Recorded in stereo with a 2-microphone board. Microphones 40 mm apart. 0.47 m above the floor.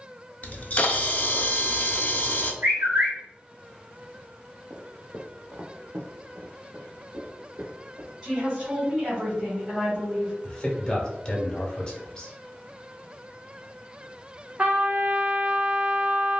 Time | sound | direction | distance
0.4 | a camera shutter | 35° left (ahead or behind) | 0.5 m
2.6 | a bird | 70° right (ahead or behind) | 1.1 m
4.7 | footsteps | 35° right (ahead or behind) | 0.7 m
8.2 | a woman speaking | 10° right (ahead or behind) | 1.7 m
10.4 | a man speaking | 20° left (ahead or behind) | 0.9 m
14.6 | a trumpet | 35° right (ahead or behind) | 0.6 m